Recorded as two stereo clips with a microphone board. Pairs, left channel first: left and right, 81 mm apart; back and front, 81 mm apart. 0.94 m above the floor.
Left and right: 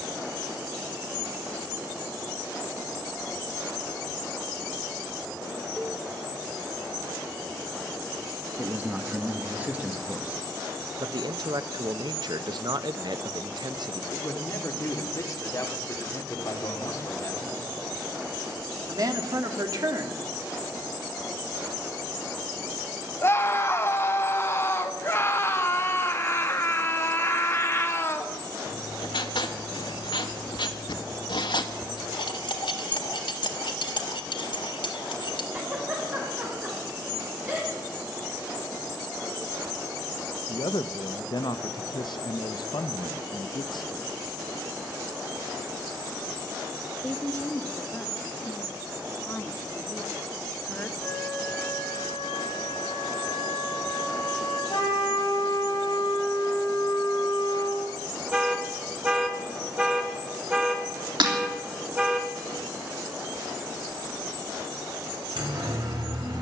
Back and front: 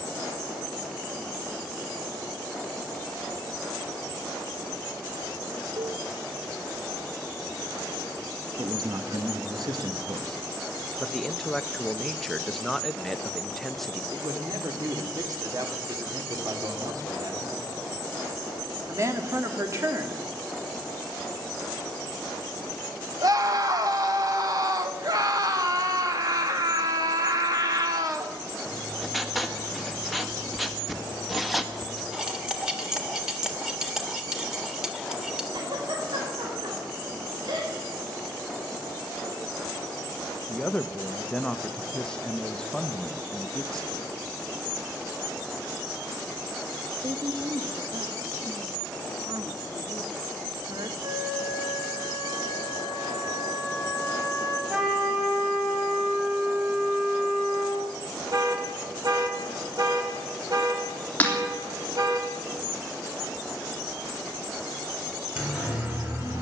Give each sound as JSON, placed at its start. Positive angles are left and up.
{"t": 5.8, "sound": "a cowbell", "azimuth_deg": 10, "distance_m": 1.1}
{"t": 8.6, "sound": "a man speaking", "azimuth_deg": -20, "distance_m": 1.4}
{"t": 11.0, "sound": "a man speaking", "azimuth_deg": -95, "distance_m": 0.7}
{"t": 14.1, "sound": "a man speaking", "azimuth_deg": 40, "distance_m": 2.5}
{"t": 18.9, "sound": "a woman speaking", "azimuth_deg": -50, "distance_m": 1.9}
{"t": 23.2, "sound": "a scream", "azimuth_deg": 35, "distance_m": 1.9}
{"t": 28.7, "sound": "writing", "azimuth_deg": 90, "distance_m": 1.2}
{"t": 32.1, "sound": "cutlery clinking", "azimuth_deg": 85, "distance_m": 1.8}
{"t": 35.5, "sound": "a giggle", "azimuth_deg": -20, "distance_m": 4.5}
{"t": 40.5, "sound": "a man speaking", "azimuth_deg": 100, "distance_m": 0.6}
{"t": 47.0, "sound": "a woman speaking", "azimuth_deg": 20, "distance_m": 1.2}
{"t": 51.0, "sound": "a flute", "azimuth_deg": 25, "distance_m": 6.5}
{"t": 54.7, "sound": "a trumpet", "azimuth_deg": 65, "distance_m": 6.0}
{"t": 58.3, "sound": "an alarm", "azimuth_deg": -20, "distance_m": 2.0}
{"t": 61.2, "sound": "breaking glass", "azimuth_deg": -110, "distance_m": 3.5}
{"t": 65.4, "sound": "a siren", "azimuth_deg": -75, "distance_m": 4.5}